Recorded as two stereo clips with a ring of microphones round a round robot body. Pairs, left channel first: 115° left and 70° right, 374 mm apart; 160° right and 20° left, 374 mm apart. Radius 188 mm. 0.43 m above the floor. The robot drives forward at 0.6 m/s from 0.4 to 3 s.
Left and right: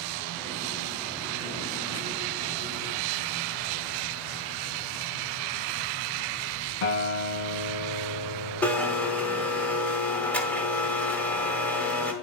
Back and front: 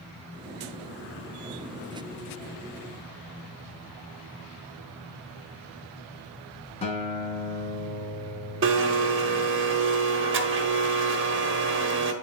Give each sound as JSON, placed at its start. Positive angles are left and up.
{"t": 6.8, "sound": "a guitar", "azimuth_deg": 130, "distance_m": 1.0}
{"t": 8.6, "sound": "a blender", "azimuth_deg": 30, "distance_m": 0.8}